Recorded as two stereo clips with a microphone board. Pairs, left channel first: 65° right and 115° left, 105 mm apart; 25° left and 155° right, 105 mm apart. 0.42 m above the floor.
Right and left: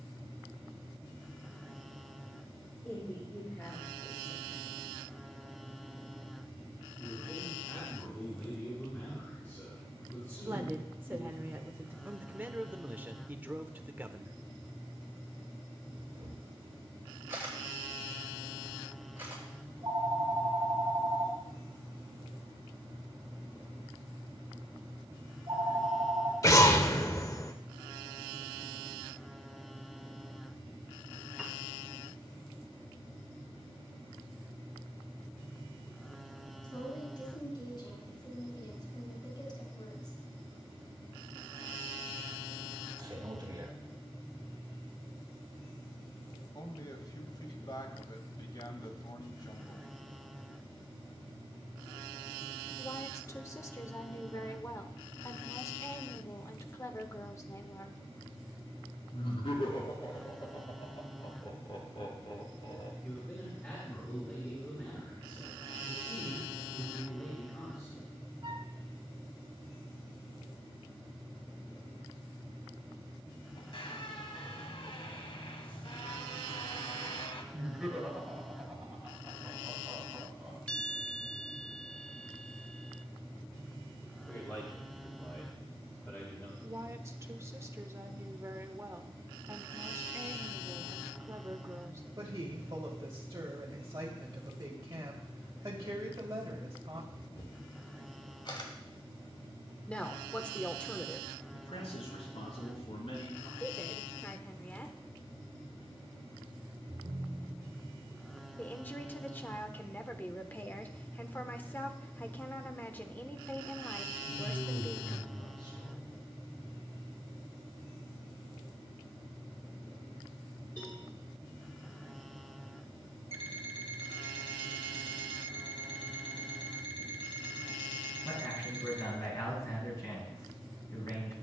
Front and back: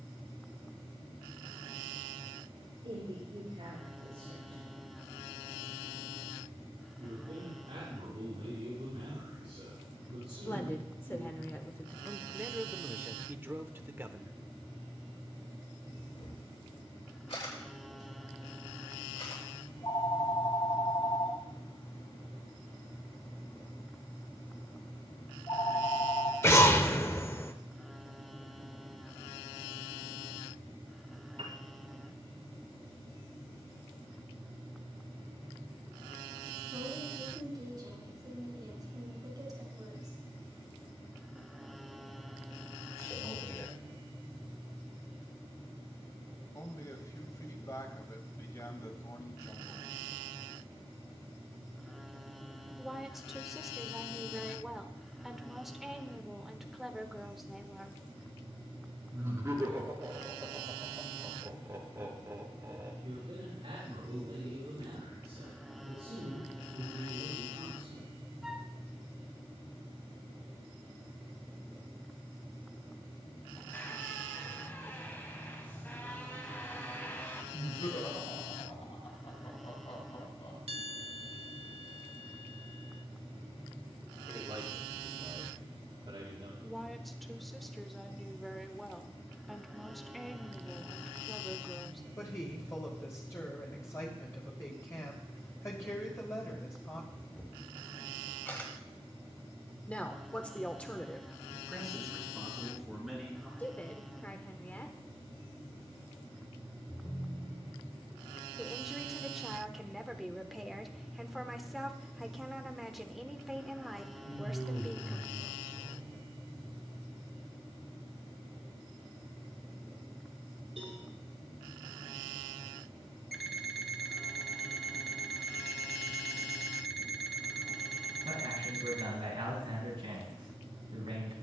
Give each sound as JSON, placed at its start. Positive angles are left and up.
{"t": 2.8, "sound": "a woman speaking", "azimuth_deg": -135, "distance_m": 5.5}
{"t": 7.0, "sound": "a man speaking", "azimuth_deg": -135, "distance_m": 6.5}
{"t": 10.3, "sound": "a woman speaking", "azimuth_deg": 70, "distance_m": 1.0}
{"t": 12.1, "sound": "a man speaking", "azimuth_deg": 160, "distance_m": 0.8}
{"t": 16.0, "sound": "a camera shutter", "azimuth_deg": 45, "distance_m": 8.0}
{"t": 19.6, "sound": "a phone ringing", "azimuth_deg": 65, "distance_m": 7.0}
{"t": 26.4, "sound": "an explosion", "azimuth_deg": -30, "distance_m": 0.9}
{"t": 31.4, "sound": "a piano", "azimuth_deg": -160, "distance_m": 2.0}
{"t": 36.6, "sound": "a woman speaking", "azimuth_deg": -110, "distance_m": 4.5}
{"t": 43.0, "sound": "a man speaking", "azimuth_deg": 75, "distance_m": 3.0}
{"t": 46.5, "sound": "a man speaking", "azimuth_deg": -30, "distance_m": 1.8}
{"t": 52.8, "sound": "a woman speaking", "azimuth_deg": -70, "distance_m": 1.1}
{"t": 59.1, "sound": "laughter", "azimuth_deg": -95, "distance_m": 4.0}
{"t": 63.0, "sound": "a man speaking", "azimuth_deg": -135, "distance_m": 6.5}
{"t": 68.4, "sound": "a flute", "azimuth_deg": 120, "distance_m": 1.1}
{"t": 73.5, "sound": "a squeak", "azimuth_deg": -45, "distance_m": 1.6}
{"t": 77.5, "sound": "laughter", "azimuth_deg": 30, "distance_m": 6.5}
{"t": 80.7, "sound": "a bell", "azimuth_deg": -145, "distance_m": 0.6}
{"t": 84.3, "sound": "a man speaking", "azimuth_deg": -135, "distance_m": 2.5}
{"t": 86.6, "sound": "a woman speaking", "azimuth_deg": 110, "distance_m": 1.0}
{"t": 92.2, "sound": "a woman speaking", "azimuth_deg": 75, "distance_m": 2.0}
{"t": 97.1, "sound": "a camera shutter", "azimuth_deg": -45, "distance_m": 3.0}
{"t": 99.9, "sound": "a woman speaking", "azimuth_deg": -20, "distance_m": 1.0}
{"t": 101.5, "sound": "a man speaking", "azimuth_deg": -70, "distance_m": 4.5}
{"t": 103.6, "sound": "a woman speaking", "azimuth_deg": -25, "distance_m": 0.8}
{"t": 106.9, "sound": "a ringtone", "azimuth_deg": 95, "distance_m": 2.5}
{"t": 108.6, "sound": "a woman speaking", "azimuth_deg": -75, "distance_m": 0.9}
{"t": 114.2, "sound": "a man speaking", "azimuth_deg": -90, "distance_m": 4.0}
{"t": 120.8, "sound": "a cowbell", "azimuth_deg": -135, "distance_m": 6.5}
{"t": 123.3, "sound": "an alarm clock", "azimuth_deg": 115, "distance_m": 1.9}
{"t": 128.2, "sound": "a man speaking", "azimuth_deg": -120, "distance_m": 7.0}